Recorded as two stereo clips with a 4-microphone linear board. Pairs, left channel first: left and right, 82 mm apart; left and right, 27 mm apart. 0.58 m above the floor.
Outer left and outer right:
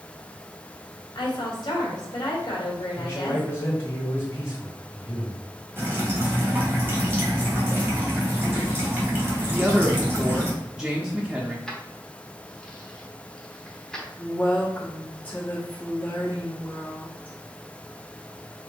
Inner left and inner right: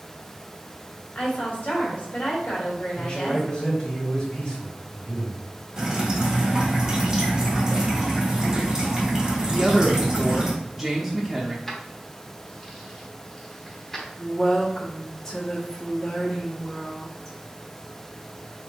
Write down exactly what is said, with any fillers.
I saw stars, but I've got over it, I guess. What I present to you is peaceful. Mm. The other of the four, James McHenry. Welcome to the flirting world.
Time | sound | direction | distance
1.1 | a woman speaking | 65° left (ahead or behind) | 1.7 m
3.0 | a man speaking | 35° left (ahead or behind) | 1.9 m
5.8 | dripping | 25° right (ahead or behind) | 1.1 m
9.5 | a man speaking | 5° right (ahead or behind) | 0.6 m
11.7 | keys jangling | 10° left (ahead or behind) | 0.8 m
14.2 | a woman speaking | 20° left (ahead or behind) | 0.8 m